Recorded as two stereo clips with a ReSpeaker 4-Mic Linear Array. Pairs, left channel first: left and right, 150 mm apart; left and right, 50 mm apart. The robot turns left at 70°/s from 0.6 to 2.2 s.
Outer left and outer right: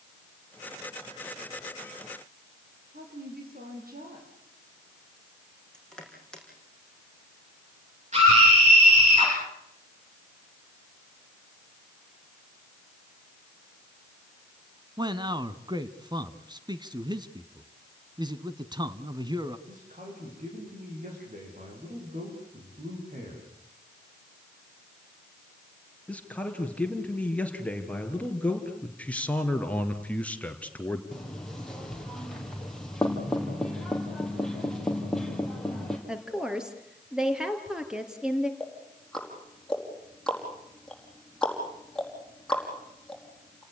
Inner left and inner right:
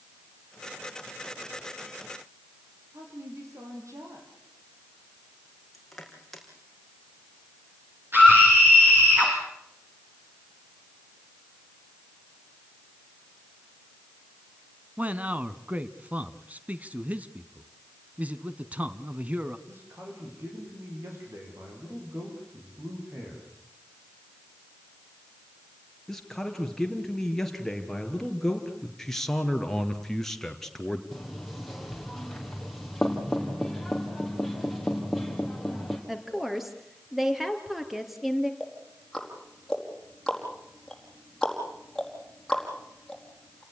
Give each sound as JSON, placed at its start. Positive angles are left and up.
{"t": 2.9, "sound": "a woman speaking", "side_deg": -80, "distance_m": 6.5}
{"t": 5.7, "sound": "crushing", "side_deg": 5, "distance_m": 5.0}
{"t": 8.1, "sound": "a scream", "side_deg": -50, "distance_m": 8.5}
{"t": 15.0, "sound": "a man speaking", "side_deg": -30, "distance_m": 1.2}
{"t": 19.7, "sound": "a man speaking", "side_deg": -60, "distance_m": 10.0}
{"t": 26.1, "sound": "a man speaking", "side_deg": 10, "distance_m": 3.5}
{"t": 29.0, "sound": "a man speaking", "side_deg": 10, "distance_m": 2.0}
{"t": 31.1, "sound": "knocking", "side_deg": 5, "distance_m": 4.0}
{"t": 36.1, "sound": "a woman speaking", "side_deg": -5, "distance_m": 3.0}
{"t": 38.6, "sound": "ticking", "side_deg": 5, "distance_m": 4.5}